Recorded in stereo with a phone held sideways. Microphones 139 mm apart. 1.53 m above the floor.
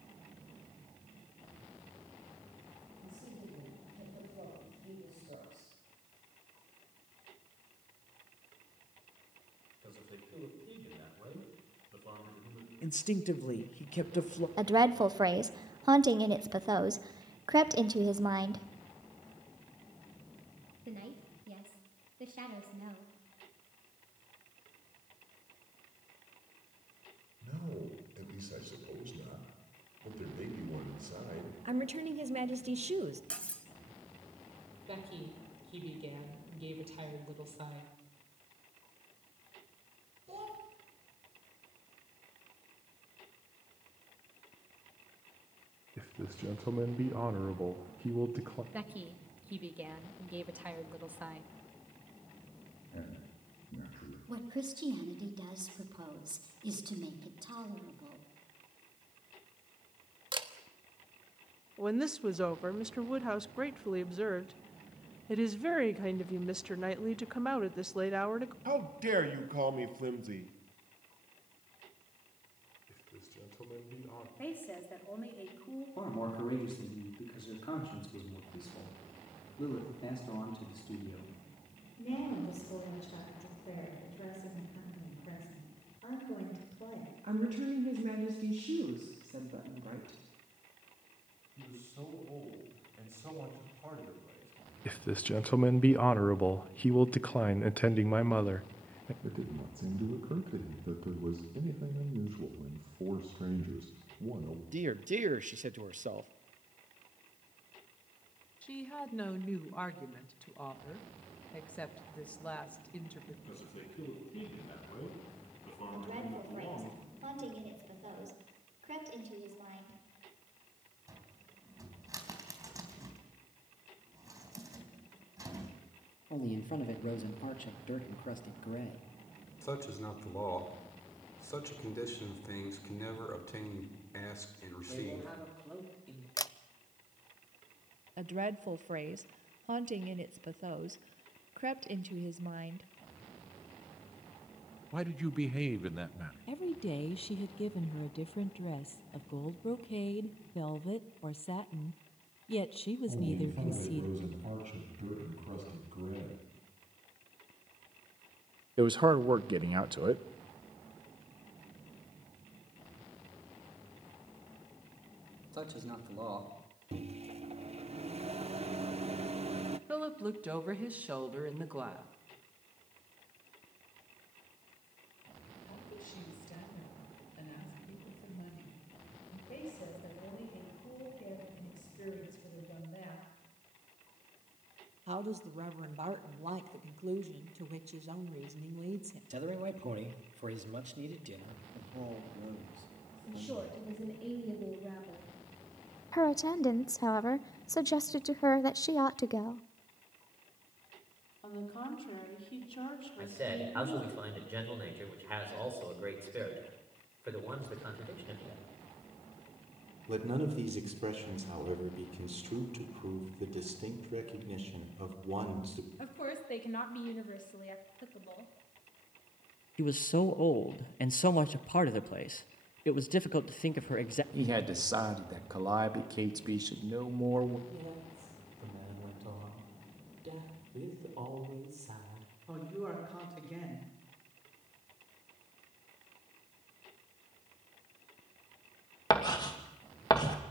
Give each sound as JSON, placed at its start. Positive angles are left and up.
{"t": 3.0, "sound": "a woman speaking", "side_deg": -80, "distance_m": 9.5}
{"t": 9.8, "sound": "a man speaking", "side_deg": -40, "distance_m": 7.5}
{"t": 12.8, "sound": "a woman speaking", "side_deg": 65, "distance_m": 1.5}
{"t": 14.6, "sound": "a woman speaking", "side_deg": -30, "distance_m": 1.0}
{"t": 20.9, "sound": "a woman speaking", "side_deg": -80, "distance_m": 2.0}
{"t": 27.4, "sound": "a man speaking", "side_deg": -80, "distance_m": 5.5}
{"t": 31.6, "sound": "a woman speaking", "side_deg": -50, "distance_m": 1.4}
{"t": 33.3, "sound": "cutlery clinking", "side_deg": 10, "distance_m": 1.3}
{"t": 34.9, "sound": "a woman speaking", "side_deg": -45, "distance_m": 5.0}
{"t": 40.3, "sound": "a child speaking", "side_deg": -50, "distance_m": 4.5}
{"t": 46.0, "sound": "a man speaking", "side_deg": -15, "distance_m": 1.2}
{"t": 48.7, "sound": "a woman speaking", "side_deg": -10, "distance_m": 1.8}
{"t": 52.9, "sound": "a man speaking", "side_deg": 80, "distance_m": 3.5}
{"t": 54.3, "sound": "a woman speaking", "side_deg": -30, "distance_m": 3.5}
{"t": 60.3, "sound": "a camera shutter", "side_deg": -35, "distance_m": 1.3}
{"t": 61.8, "sound": "a woman speaking", "side_deg": -5, "distance_m": 0.6}
{"t": 68.7, "sound": "a man speaking", "side_deg": -90, "distance_m": 1.5}
{"t": 72.9, "sound": "a man speaking", "side_deg": 20, "distance_m": 4.5}
{"t": 74.4, "sound": "a woman speaking", "side_deg": 15, "distance_m": 4.5}
{"t": 76.0, "sound": "a man speaking", "side_deg": 35, "distance_m": 4.0}
{"t": 82.0, "sound": "a woman speaking", "side_deg": 50, "distance_m": 6.5}
{"t": 87.2, "sound": "a woman speaking", "side_deg": -60, "distance_m": 3.0}
{"t": 91.6, "sound": "a man speaking", "side_deg": -20, "distance_m": 8.5}
{"t": 94.8, "sound": "a man speaking", "side_deg": 10, "distance_m": 0.9}
{"t": 99.2, "sound": "a man speaking", "side_deg": -40, "distance_m": 2.0}
{"t": 104.7, "sound": "a man speaking", "side_deg": -65, "distance_m": 0.8}
{"t": 108.6, "sound": "a woman speaking", "side_deg": 10, "distance_m": 1.7}
{"t": 113.5, "sound": "a man speaking", "side_deg": 50, "distance_m": 10.0}
{"t": 115.9, "sound": "a woman speaking", "side_deg": -55, "distance_m": 6.0}
{"t": 121.1, "sound": "a cupboard door", "side_deg": -25, "distance_m": 3.5}
{"t": 126.3, "sound": "a man speaking", "side_deg": 70, "distance_m": 2.0}
{"t": 129.6, "sound": "a man speaking", "side_deg": 20, "distance_m": 4.0}
{"t": 134.9, "sound": "a man speaking", "side_deg": 0, "distance_m": 4.0}
{"t": 136.4, "sound": "a camera shutter", "side_deg": 25, "distance_m": 0.5}
{"t": 138.2, "sound": "a woman speaking", "side_deg": -65, "distance_m": 0.9}
{"t": 144.9, "sound": "a man speaking", "side_deg": -5, "distance_m": 0.9}
{"t": 146.5, "sound": "a woman speaking", "side_deg": 45, "distance_m": 0.7}
{"t": 153.1, "sound": "a man speaking", "side_deg": -60, "distance_m": 9.5}
{"t": 158.8, "sound": "a man speaking", "side_deg": -35, "distance_m": 0.7}
{"t": 165.5, "sound": "a man speaking", "side_deg": -30, "distance_m": 3.5}
{"t": 166.9, "sound": "a microwave", "side_deg": -45, "distance_m": 0.7}
{"t": 169.9, "sound": "a woman speaking", "side_deg": -10, "distance_m": 1.9}
{"t": 175.7, "sound": "a woman speaking", "side_deg": 80, "distance_m": 6.5}
{"t": 179.5, "sound": "a woman speaking", "side_deg": 70, "distance_m": 6.0}
{"t": 185.1, "sound": "a woman speaking", "side_deg": -50, "distance_m": 1.7}
{"t": 189.3, "sound": "a man speaking", "side_deg": -60, "distance_m": 2.5}
{"t": 191.7, "sound": "a man speaking", "side_deg": -70, "distance_m": 3.5}
{"t": 193.3, "sound": "a woman speaking", "side_deg": 0, "distance_m": 3.5}
{"t": 196.1, "sound": "a woman speaking", "side_deg": 25, "distance_m": 0.5}
{"t": 201.4, "sound": "a woman speaking", "side_deg": 40, "distance_m": 4.0}
{"t": 203.2, "sound": "a man speaking", "side_deg": -15, "distance_m": 7.5}
{"t": 210.1, "sound": "a man speaking", "side_deg": -55, "distance_m": 3.5}
{"t": 216.0, "sound": "a woman speaking", "side_deg": 70, "distance_m": 2.5}
{"t": 219.8, "sound": "a man speaking", "side_deg": 80, "distance_m": 0.8}
{"t": 224.3, "sound": "a man speaking", "side_deg": -30, "distance_m": 1.9}
{"t": 227.7, "sound": "a man speaking", "side_deg": -55, "distance_m": 6.5}
{"t": 232.5, "sound": "a man speaking", "side_deg": -5, "distance_m": 5.5}
{"t": 239.1, "sound": "writing", "side_deg": 30, "distance_m": 2.5}